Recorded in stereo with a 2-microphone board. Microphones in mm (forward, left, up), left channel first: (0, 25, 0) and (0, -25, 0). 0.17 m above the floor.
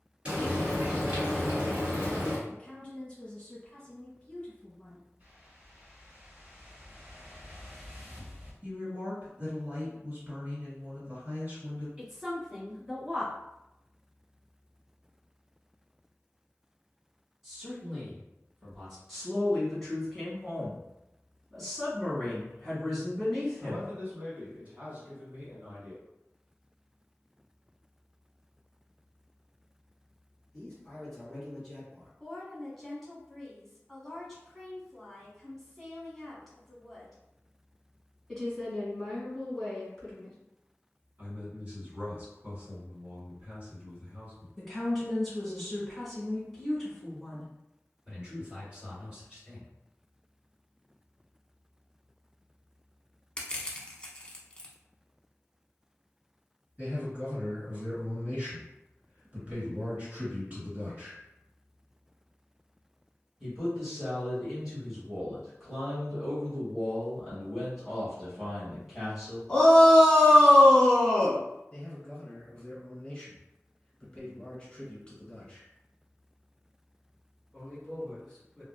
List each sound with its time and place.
0.2 s frying: 25° right (ahead or behind), 1.7 m
2.5 s a woman speaking: 15° left (ahead or behind), 1.6 m
5.2 s a whoosh: 30° right (ahead or behind), 1.7 m
8.6 s a woman speaking: 35° right (ahead or behind), 2.0 m
12.0 s a woman speaking: 20° right (ahead or behind), 1.8 m
17.4 s a man speaking: 5° right (ahead or behind), 1.5 m
19.1 s a woman speaking: centre (ahead or behind), 1.4 m
23.6 s a man speaking: 30° right (ahead or behind), 1.5 m
30.5 s a man speaking: 5° left (ahead or behind), 1.8 m
32.2 s a woman speaking: 5° left (ahead or behind), 1.0 m
38.3 s a woman speaking: 5° left (ahead or behind), 1.4 m
41.2 s a man speaking: 35° right (ahead or behind), 1.6 m
44.6 s a woman speaking: 5° left (ahead or behind), 1.3 m
48.0 s a man speaking: 20° right (ahead or behind), 2.0 m
53.4 s crushing: 20° left (ahead or behind), 0.5 m
56.8 s a man speaking: 35° right (ahead or behind), 2.0 m
63.4 s a man speaking: 10° right (ahead or behind), 1.2 m
69.5 s a shout: 20° left (ahead or behind), 1.1 m
71.7 s a man speaking: 15° left (ahead or behind), 1.8 m
77.5 s a man speaking: centre (ahead or behind), 1.6 m